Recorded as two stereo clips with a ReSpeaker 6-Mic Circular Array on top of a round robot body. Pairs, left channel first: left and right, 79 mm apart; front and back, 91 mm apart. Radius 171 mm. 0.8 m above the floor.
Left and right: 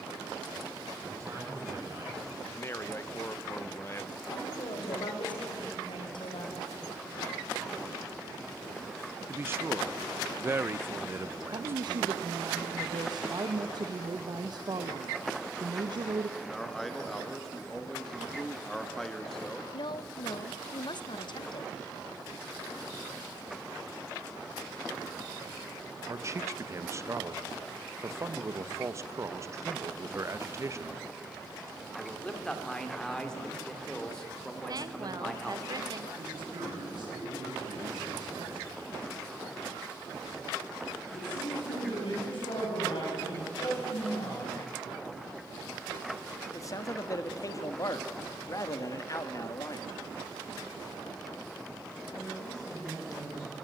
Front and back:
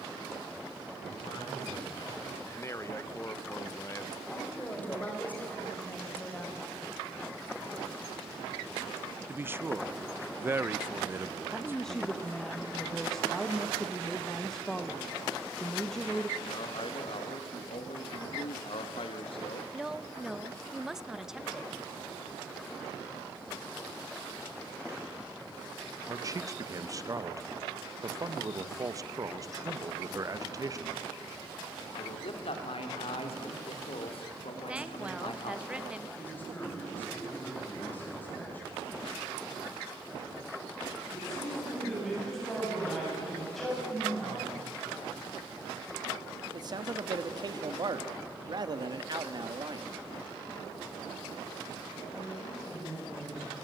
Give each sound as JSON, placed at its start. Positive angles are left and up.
{"t": 1.1, "sound": "a man speaking", "azimuth_deg": -40, "distance_m": 6.0}
{"t": 2.5, "sound": "a man speaking", "azimuth_deg": 45, "distance_m": 0.9}
{"t": 4.3, "sound": "a woman speaking", "azimuth_deg": 70, "distance_m": 5.5}
{"t": 9.3, "sound": "a man speaking", "azimuth_deg": -130, "distance_m": 0.6}
{"t": 11.5, "sound": "a woman speaking", "azimuth_deg": -85, "distance_m": 1.3}
{"t": 16.4, "sound": "a man speaking", "azimuth_deg": 5, "distance_m": 1.6}
{"t": 19.7, "sound": "a woman speaking", "azimuth_deg": 95, "distance_m": 0.7}
{"t": 26.1, "sound": "a man speaking", "azimuth_deg": -135, "distance_m": 1.2}
{"t": 31.9, "sound": "a man speaking", "azimuth_deg": 10, "distance_m": 3.5}
{"t": 34.7, "sound": "a woman speaking", "azimuth_deg": -105, "distance_m": 1.6}
{"t": 36.2, "sound": "a man speaking", "azimuth_deg": -70, "distance_m": 7.5}
{"t": 41.1, "sound": "a man speaking", "azimuth_deg": 90, "distance_m": 8.0}
{"t": 46.5, "sound": "a man speaking", "azimuth_deg": 135, "distance_m": 1.4}
{"t": 52.1, "sound": "a woman speaking", "azimuth_deg": 45, "distance_m": 6.0}